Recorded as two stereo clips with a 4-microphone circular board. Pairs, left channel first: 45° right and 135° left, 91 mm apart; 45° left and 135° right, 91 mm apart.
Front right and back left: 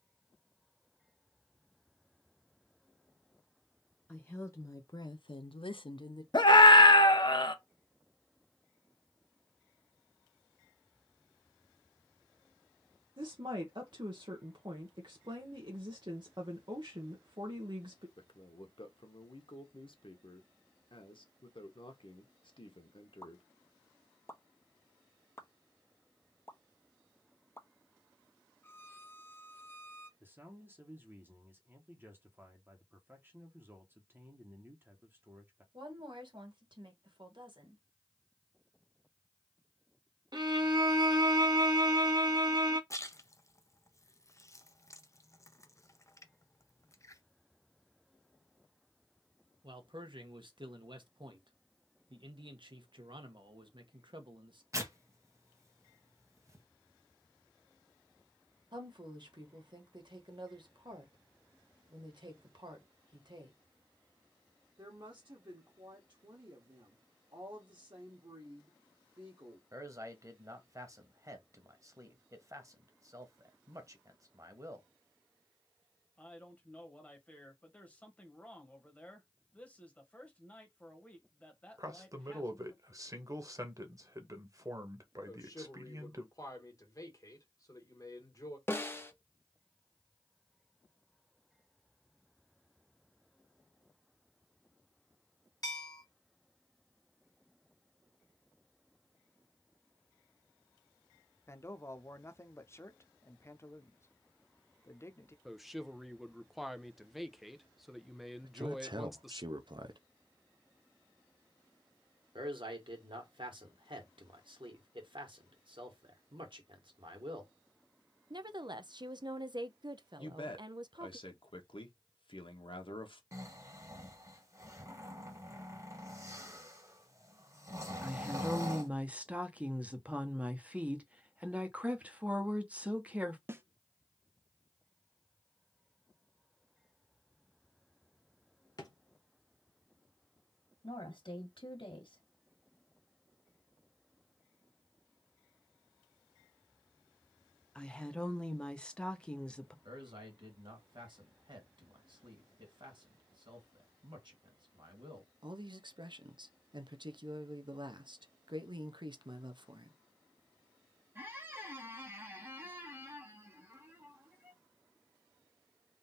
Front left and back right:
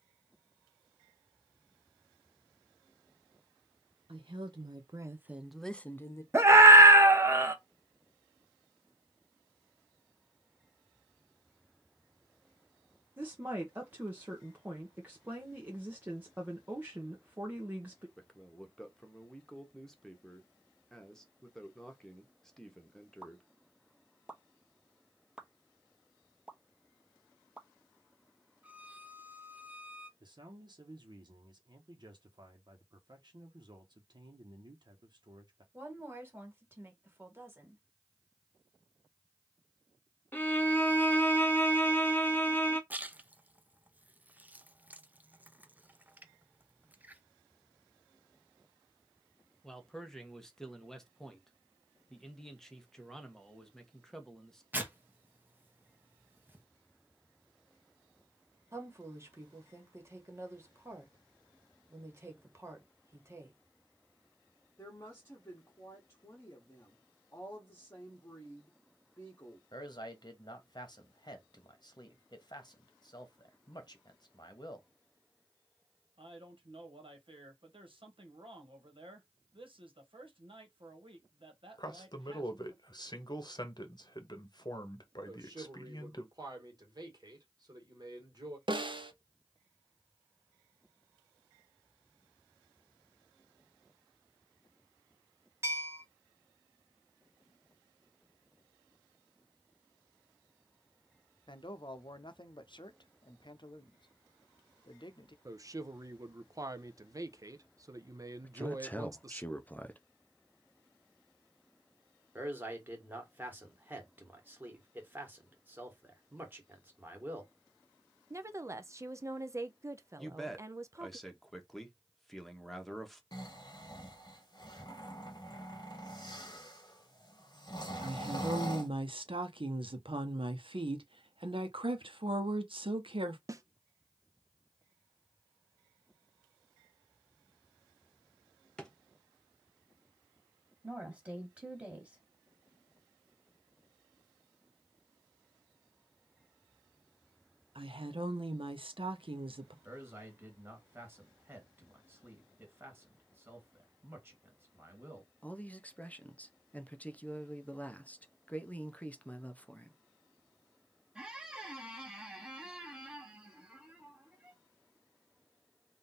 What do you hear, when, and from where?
4.1 s a woman speaking: 115° right, 0.9 m; by 6.2 s 10° right, 0.8 m
6.3 s a scream: 75° right, 1.0 m
13.2 s a woman speaking: 155° left, 0.9 m
18.2 s a man speaking: 40° right, 1.2 m
23.2 s a pop: 70° right, 0.9 m
28.6 s a violin: 80° right, 0.6 m
30.2 s a man speaking: 160° right, 1.1 m
35.7 s a woman speaking: 160° left, 1.8 m
40.3 s a violin: 110° left, 0.8 m
42.9 s a splash: 75° right, 0.6 m
49.6 s a man speaking: 130° left, 1.1 m
54.7 s tearing paper: 165° left, 1.0 m
58.7 s a woman speaking: 165° left, 1.6 m
64.8 s a woman speaking: 105° left, 1.2 m
69.7 s a man speaking: 85° left, 1.2 m
76.2 s a man speaking: 120° right, 1.4 m
81.8 s a man speaking: 85° left, 1.1 m
85.3 s a man speaking: 95° right, 1.7 m
88.7 s a snare drum: 110° right, 0.7 m
95.6 s a bell: 80° right, 2 m
101.5 s a man speaking: 15° left, 0.6 m
105.5 s a man speaking: 135° right, 0.5 m
108.4 s a man speaking: 115° left, 0.6 m
112.3 s a man speaking: 155° left, 1.6 m
118.3 s a woman speaking: 170° left, 0.5 m
120.2 s a man speaking: 45° right, 1.1 m
123.3 s snoring: 80° left, 1.0 m
128.0 s a woman speaking: 150° right, 0.9 m
133.5 s a snare drum: 170° right, 0.5 m
138.8 s a drawer: 30° right, 1.1 m
140.8 s a woman speaking: 60° right, 1.7 m
147.8 s a woman speaking: 125° right, 0.8 m
149.8 s a man speaking: 160° left, 2 m
155.4 s a man speaking: 120° left, 0.6 m
161.2 s a squeak: 155° left, 1.1 m